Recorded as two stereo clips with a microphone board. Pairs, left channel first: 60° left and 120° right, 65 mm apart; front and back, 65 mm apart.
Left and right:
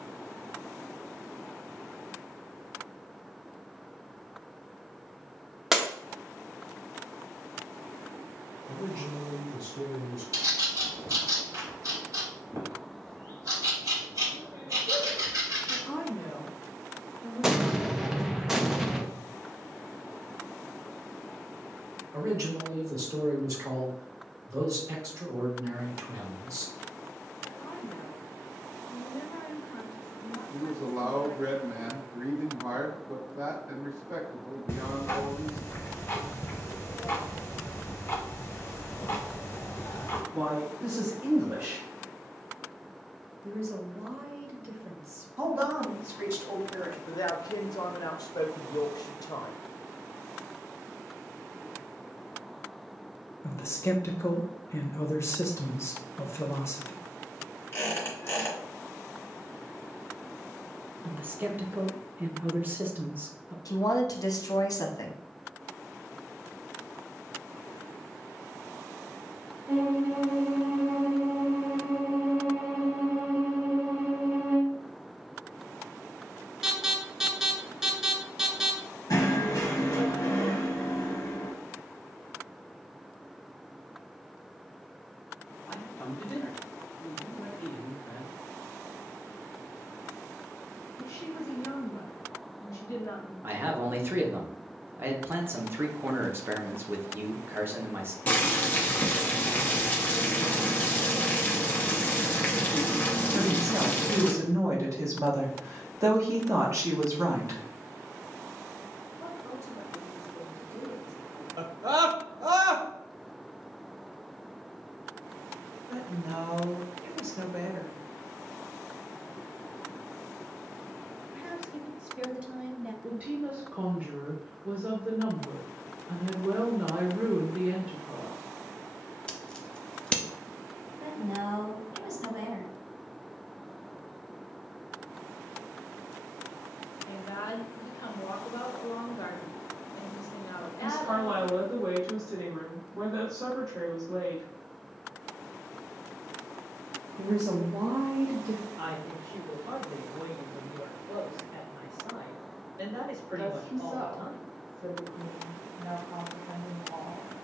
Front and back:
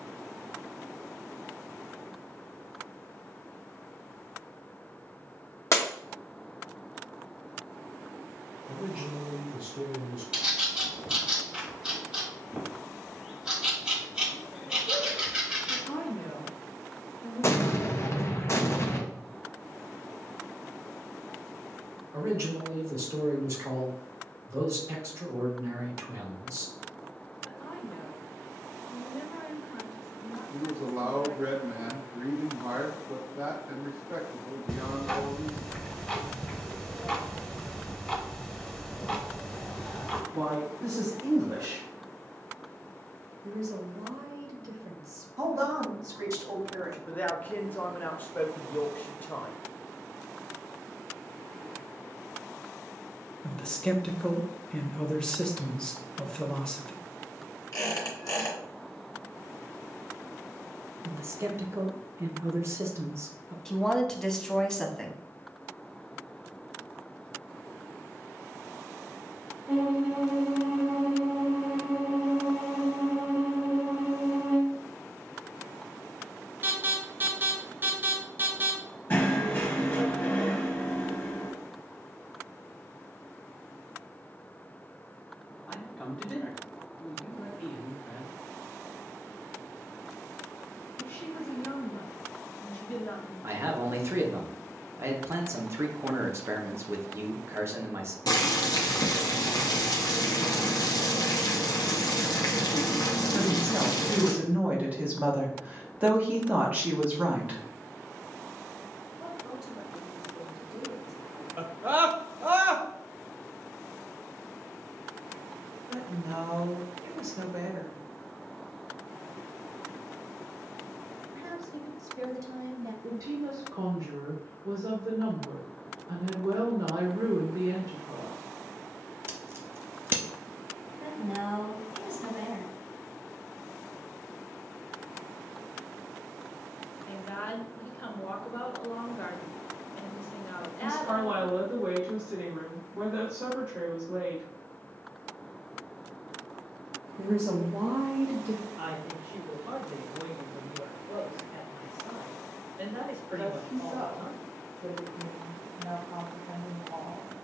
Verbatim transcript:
Originally, the story was Originally, the story was called Those Extraordinary Twins. He was a loud red man, breathing hard, but fat and respectable beyond all reason. Why, this is English. There is a wide difference. Hold on, screeched old Parrot. Thou kins I'm an outspoken Yorkshire type. Of the skeptical and other systems of philosophy. Of the skeptical and other systems of He wanted to destroy something. Come to dinner. Will you let Ian with that? If she was a young one, and she did not... I have only three of them. I had planned some three-corner experiments with you, Carson, and myself. For himself, he was annoyed at his mother, though he thought she was right. What ultimately he's going to do with his life? But no, it was no better. Perhaps we could spare the time now. The Timus conjurer was of the number, and had well nigh ruined the enterprise. But no, it was no better. And God would come walk about a long garden, and he sing out, Miss Carlyle led the way to a sitting room, where the supper tray was laid. There is a wide difference. I think she will hardly avoid you when you are close at my side, and that is pretty Does much all the time. Said the Queen, now comprehending all.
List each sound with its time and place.
5.7 s breaking glass: 35° right, 0.9 m
8.7 s a man speaking: 115° right, 1.8 m
10.3 s a bird: 105° right, 1.4 m
15.7 s a woman speaking: 10° right, 1.5 m
17.4 s an explosion: 40° right, 0.6 m
22.1 s a man speaking: 140° right, 1.7 m
27.4 s a woman speaking: 40° left, 1.0 m
30.5 s a man speaking: 135° right, 2.0 m
34.7 s ticking: 70° left, 0.9 m
40.3 s a man speaking: 155° right, 1.9 m
43.4 s a woman speaking: 160° right, 1.3 m
45.4 s a woman speaking: 165° right, 1.8 m
47.1 s a man speaking: 60° left, 0.7 m
53.4 s a man speaking: 70° left, 0.8 m
57.7 s a squeak: 15° left, 1.7 m
61.0 s a man speaking: 165° right, 0.7 m
63.6 s a woman speaking: 80° left, 0.8 m
69.7 s a violin: 115° right, 2.5 m
76.6 s an alarm: 165° left, 1.5 m
79.1 s knocking: 55° left, 1.1 m
85.7 s a man speaking: 45° left, 0.8 m
91.0 s a woman speaking: 40° left, 1.6 m
93.4 s a man speaking: 155° right, 0.8 m
98.3 s boiling: 5° right, 0.8 m
103.3 s a woman speaking: 120° right, 1.2 m
109.2 s a woman speaking: 105° right, 1.5 m
111.6 s a scream: 120° right, 0.7 m
115.9 s a woman speaking: 160° right, 1.2 m
121.3 s a woman speaking: 175° left, 0.9 m
123.0 s a woman speaking: straight behind, 0.7 m
129.3 s scissors: 135° left, 0.6 m
131.0 s a woman speaking: 120° right, 2.5 m
137.1 s a woman speaking: 50° left, 0.9 m
140.8 s a woman speaking: 115° right, 2 m
147.2 s a woman speaking: 135° right, 0.6 m
148.8 s a woman speaking: 125° right, 1.9 m
153.3 s a woman speaking: 150° right, 1.3 m